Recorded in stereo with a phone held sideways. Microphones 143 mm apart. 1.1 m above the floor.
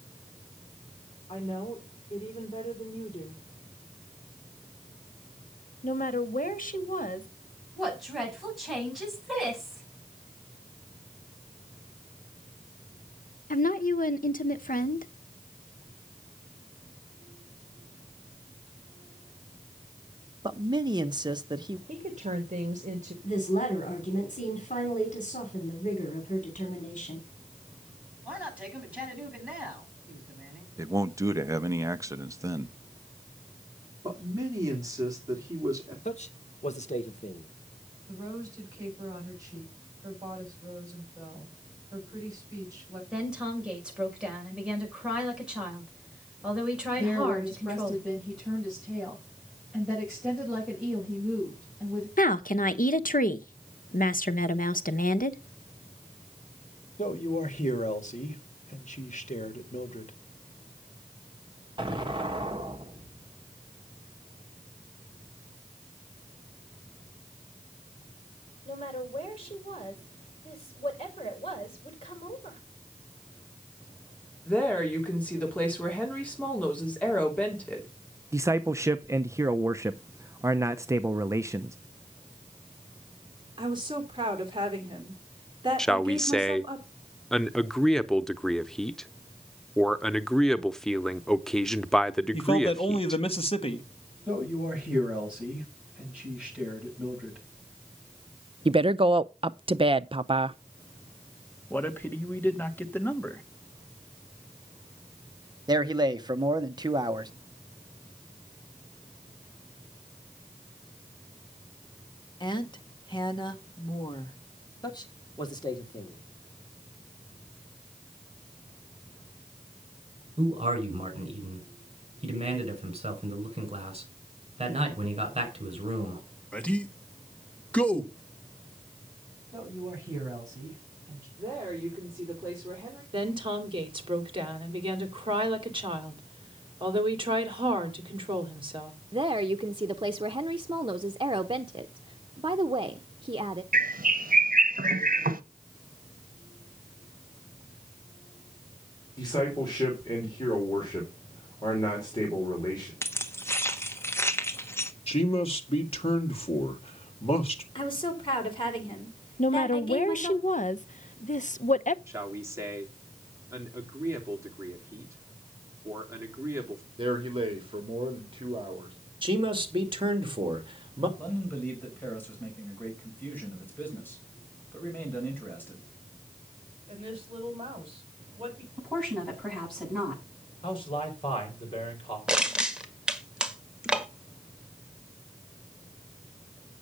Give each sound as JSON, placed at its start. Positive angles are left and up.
{"t": 1.3, "sound": "a woman speaking", "side_deg": 40, "distance_m": 3.5}
{"t": 5.8, "sound": "a woman speaking", "side_deg": 70, "distance_m": 1.6}
{"t": 7.8, "sound": "a woman speaking", "side_deg": 0, "distance_m": 6.0}
{"t": 13.5, "sound": "a woman speaking", "side_deg": 75, "distance_m": 0.9}
{"t": 20.4, "sound": "a man speaking", "side_deg": -30, "distance_m": 1.0}
{"t": 21.9, "sound": "a woman speaking", "side_deg": -55, "distance_m": 1.4}
{"t": 23.2, "sound": "a woman speaking", "side_deg": 60, "distance_m": 3.0}
{"t": 28.2, "sound": "a man speaking", "side_deg": -10, "distance_m": 8.5}
{"t": 30.8, "sound": "a man speaking", "side_deg": -20, "distance_m": 0.8}
{"t": 34.0, "sound": "a man speaking", "side_deg": -25, "distance_m": 3.0}
{"t": 36.0, "sound": "a man speaking", "side_deg": 50, "distance_m": 1.4}
{"t": 38.1, "sound": "a woman speaking", "side_deg": -25, "distance_m": 6.5}
{"t": 43.1, "sound": "a woman speaking", "side_deg": -5, "distance_m": 5.5}
{"t": 47.0, "sound": "a woman speaking", "side_deg": 0, "distance_m": 6.5}
{"t": 52.2, "sound": "a woman speaking", "side_deg": 75, "distance_m": 0.9}
{"t": 57.0, "sound": "a man speaking", "side_deg": 60, "distance_m": 1.9}
{"t": 61.8, "sound": "an explosion", "side_deg": -35, "distance_m": 1.7}
{"t": 68.7, "sound": "a woman speaking", "side_deg": 45, "distance_m": 5.0}
{"t": 74.5, "sound": "a woman speaking", "side_deg": 10, "distance_m": 3.0}
{"t": 78.3, "sound": "a man speaking", "side_deg": -20, "distance_m": 0.6}
{"t": 83.6, "sound": "a woman speaking", "side_deg": -30, "distance_m": 2.5}
{"t": 85.8, "sound": "a man speaking", "side_deg": 5, "distance_m": 0.7}
{"t": 92.3, "sound": "a man speaking", "side_deg": 40, "distance_m": 1.4}
{"t": 94.3, "sound": "a man speaking", "side_deg": -10, "distance_m": 7.5}
{"t": 98.7, "sound": "a woman speaking", "side_deg": -40, "distance_m": 0.5}
{"t": 101.7, "sound": "a man speaking", "side_deg": 15, "distance_m": 1.7}
{"t": 105.7, "sound": "a man speaking", "side_deg": -30, "distance_m": 1.0}
{"t": 112.4, "sound": "a woman speaking", "side_deg": 35, "distance_m": 1.5}
{"t": 114.8, "sound": "a man speaking", "side_deg": 30, "distance_m": 2.5}
{"t": 120.4, "sound": "a man speaking", "side_deg": -45, "distance_m": 5.0}
{"t": 126.5, "sound": "a man speaking", "side_deg": 10, "distance_m": 1.9}
{"t": 129.5, "sound": "a man speaking", "side_deg": -20, "distance_m": 6.5}
{"t": 131.4, "sound": "a woman speaking", "side_deg": -20, "distance_m": 4.0}
{"t": 133.1, "sound": "a woman speaking", "side_deg": -35, "distance_m": 2.5}
{"t": 139.1, "sound": "a woman speaking", "side_deg": -35, "distance_m": 0.7}
{"t": 143.7, "sound": "a bird", "side_deg": -80, "distance_m": 0.8}
{"t": 149.2, "sound": "a man speaking", "side_deg": 30, "distance_m": 3.5}
{"t": 153.0, "sound": "keys jangling", "side_deg": 15, "distance_m": 1.1}
{"t": 155.1, "sound": "a man speaking", "side_deg": 45, "distance_m": 1.8}
{"t": 157.8, "sound": "a woman speaking", "side_deg": 35, "distance_m": 3.5}
{"t": 159.4, "sound": "a woman speaking", "side_deg": 60, "distance_m": 0.7}
{"t": 162.1, "sound": "a man speaking", "side_deg": -20, "distance_m": 3.0}
{"t": 167.0, "sound": "a man speaking", "side_deg": -35, "distance_m": 2.5}
{"t": 169.2, "sound": "a man speaking", "side_deg": -35, "distance_m": 2.5}
{"t": 171.2, "sound": "a man speaking", "side_deg": 15, "distance_m": 5.0}
{"t": 176.9, "sound": "a woman speaking", "side_deg": -40, "distance_m": 4.0}
{"t": 178.8, "sound": "a woman speaking", "side_deg": -5, "distance_m": 7.5}
{"t": 180.6, "sound": "a man speaking", "side_deg": 40, "distance_m": 4.5}
{"t": 182.3, "sound": "crushing", "side_deg": -5, "distance_m": 1.4}